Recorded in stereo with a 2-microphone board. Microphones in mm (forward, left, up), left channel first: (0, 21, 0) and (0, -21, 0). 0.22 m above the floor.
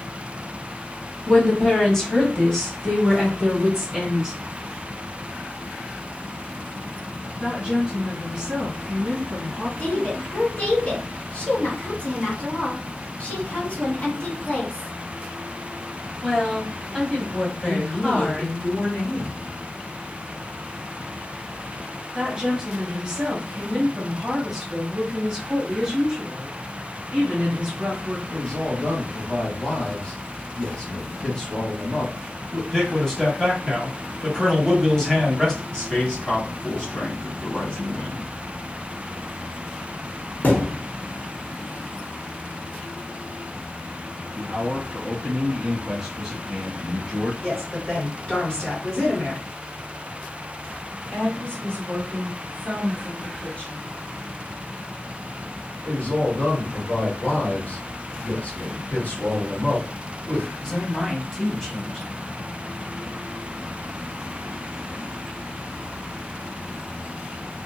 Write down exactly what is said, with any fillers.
When the parents heard this, they were at their wits' end. That gentleman himself came in from Hawkins. David, her David! She had not come to him after all. She had come to an empty place. Well, I didn't work very hard in your name. That gentleman himself came in from Harvestville looking as courtly as usual. Even in his rough work, he's all done to provide lives. Yes, but kids swallow them up. Dick would have stepped back now, but Colonel Woodville's hand rested. His face caught the full strength of the rising wind. The hour for opening the inquest was at hand, and George... Yes, but then Darmstadt was in America. Agnes was working thumbs in the kitchen. It was all done to provide lives. Yes, but kids swallow them up. His own mind, too, changed.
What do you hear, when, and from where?
1.3 s a woman speaking: 15° left (ahead or behind), 1.2 m; by 4.4 s 5° left (ahead or behind), 1.4 m
7.4 s a woman speaking: 15° right (ahead or behind), 1.6 m
9.8 s a woman speaking: 35° left (ahead or behind), 1.5 m
16.2 s a woman speaking: 10° left (ahead or behind), 1.0 m
17.6 s a man speaking: 35° left (ahead or behind), 2 m
22.1 s a woman speaking: 10° right (ahead or behind), 1.5 m
28.3 s a man speaking: 20° left (ahead or behind), 1.0 m
32.7 s a man speaking: 15° left (ahead or behind), 1.1 m
35.7 s a man speaking: 25° left (ahead or behind), 1.4 m
40.4 s a thud: 50° left (ahead or behind), 1.0 m
44.4 s a man speaking: 15° right (ahead or behind), 1.6 m
47.4 s a woman speaking: 20° left (ahead or behind), 1.8 m
51.1 s a woman speaking: 35° left (ahead or behind), 1.7 m
55.8 s a man speaking: 45° left (ahead or behind), 1.6 m
60.6 s a man speaking: 5° left (ahead or behind), 1.2 m